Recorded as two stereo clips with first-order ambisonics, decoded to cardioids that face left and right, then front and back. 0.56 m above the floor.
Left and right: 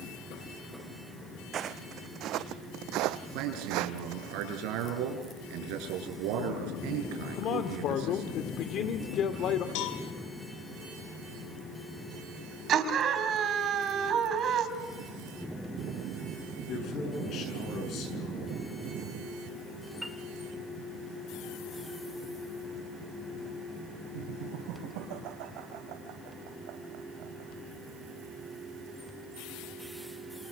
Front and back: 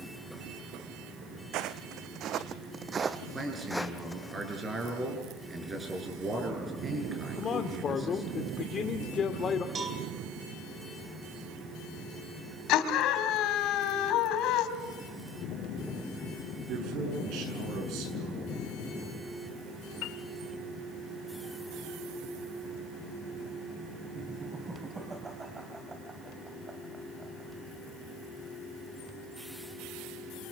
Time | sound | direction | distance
1.5 | footsteps | 145° right | 1.5 m
3.3 | a man speaking | 105° right | 6.5 m
7.4 | a man speaking | 55° left | 1.5 m
9.8 | a cowbell | 110° left | 3 m
12.7 | a scream | 35° right | 3 m
16.7 | a man speaking | 140° left | 7.5 m
20.0 | a piano | 5° right | 1.5 m
24.1 | laughter | 100° right | 3 m